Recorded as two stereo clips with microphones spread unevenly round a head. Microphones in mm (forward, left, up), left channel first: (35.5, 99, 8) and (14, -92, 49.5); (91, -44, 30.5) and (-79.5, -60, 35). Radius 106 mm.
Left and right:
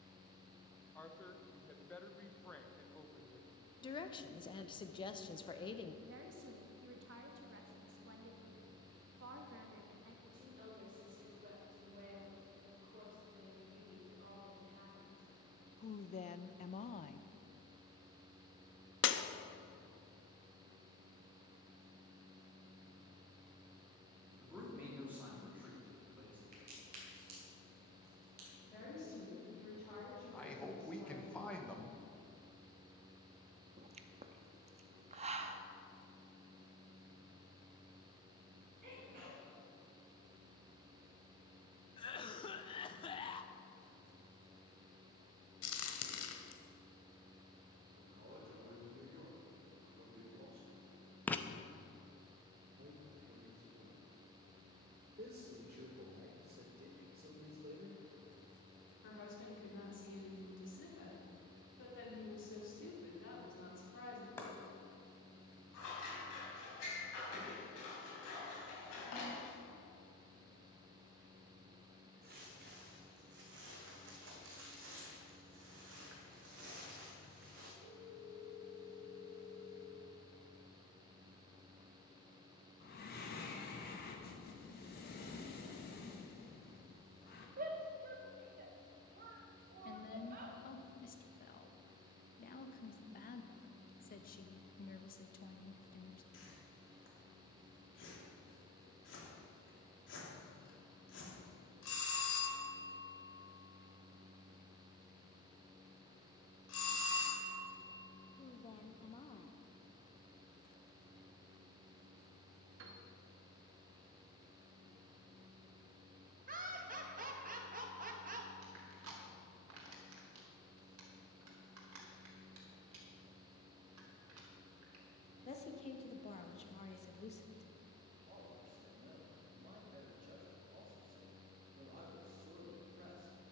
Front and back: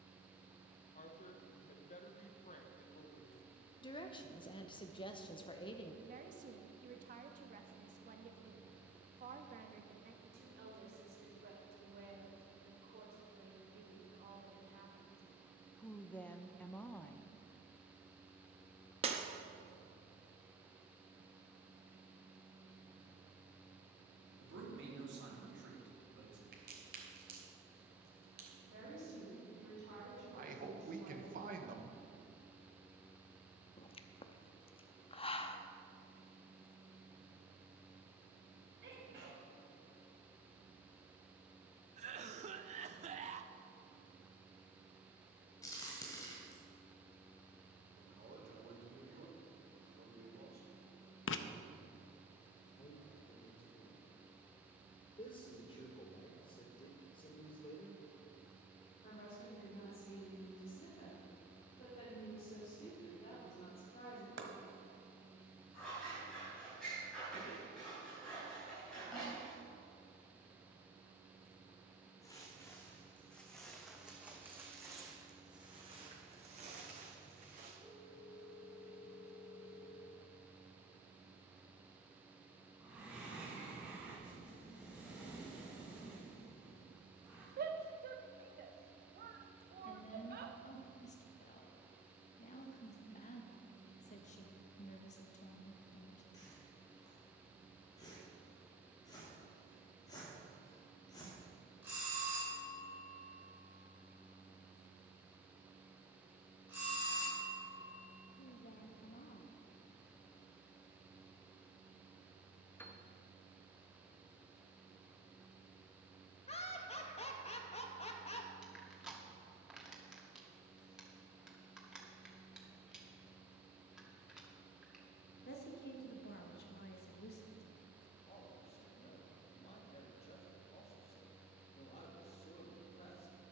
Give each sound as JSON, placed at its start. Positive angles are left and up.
{"t": 0.9, "sound": "a woman speaking", "azimuth_deg": 20, "distance_m": 1.0}
{"t": 3.8, "sound": "a woman speaking", "azimuth_deg": 50, "distance_m": 0.8}
{"t": 6.0, "sound": "a woman speaking", "azimuth_deg": -130, "distance_m": 1.3}
{"t": 10.2, "sound": "a woman speaking", "azimuth_deg": -150, "distance_m": 3.5}
{"t": 15.8, "sound": "a woman speaking", "azimuth_deg": 85, "distance_m": 0.5}
{"t": 19.0, "sound": "breaking glass", "azimuth_deg": 120, "distance_m": 0.7}
{"t": 24.4, "sound": "a man speaking", "azimuth_deg": 180, "distance_m": 3.0}
{"t": 26.5, "sound": "a crack", "azimuth_deg": -145, "distance_m": 3.0}
{"t": 28.6, "sound": "a woman speaking", "azimuth_deg": 150, "distance_m": 4.5}
{"t": 30.3, "sound": "a man speaking", "azimuth_deg": 160, "distance_m": 1.2}
{"t": 33.8, "sound": "a pop", "azimuth_deg": -50, "distance_m": 0.6}
{"t": 38.8, "sound": "a sneeze", "azimuth_deg": -145, "distance_m": 4.5}
{"t": 42.0, "sound": "a cough", "azimuth_deg": 135, "distance_m": 0.7}
{"t": 45.6, "sound": "a crack", "azimuth_deg": 80, "distance_m": 1.4}
{"t": 48.0, "sound": "a man speaking", "azimuth_deg": -145, "distance_m": 3.5}
{"t": 51.3, "sound": "writing", "azimuth_deg": 0, "distance_m": 0.6}
{"t": 52.8, "sound": "a man speaking", "azimuth_deg": -50, "distance_m": 2.5}
{"t": 59.0, "sound": "a woman speaking", "azimuth_deg": 65, "distance_m": 2.5}
{"t": 64.4, "sound": "chopping", "azimuth_deg": 170, "distance_m": 1.4}
{"t": 65.7, "sound": "scissors", "azimuth_deg": 95, "distance_m": 5.0}
{"t": 72.2, "sound": "footsteps", "azimuth_deg": -65, "distance_m": 3.0}
{"t": 77.8, "sound": "a phone ringing", "azimuth_deg": 125, "distance_m": 3.0}
{"t": 82.8, "sound": "breathing", "azimuth_deg": 100, "distance_m": 1.6}
{"t": 87.6, "sound": "a shout", "azimuth_deg": -150, "distance_m": 0.8}
{"t": 89.8, "sound": "a woman speaking", "azimuth_deg": 55, "distance_m": 1.1}
{"t": 96.3, "sound": "a whoosh", "azimuth_deg": 75, "distance_m": 3.0}
{"t": 101.8, "sound": "a bell", "azimuth_deg": 105, "distance_m": 3.5}
{"t": 108.4, "sound": "a woman speaking", "azimuth_deg": 35, "distance_m": 0.7}
{"t": 112.8, "sound": "a piano", "azimuth_deg": -75, "distance_m": 1.2}
{"t": 116.5, "sound": "laughter", "azimuth_deg": -45, "distance_m": 1.6}
{"t": 118.6, "sound": "crushing", "azimuth_deg": -90, "distance_m": 2.0}
{"t": 125.5, "sound": "a woman speaking", "azimuth_deg": 35, "distance_m": 1.3}
{"t": 128.3, "sound": "a man speaking", "azimuth_deg": -45, "distance_m": 2.5}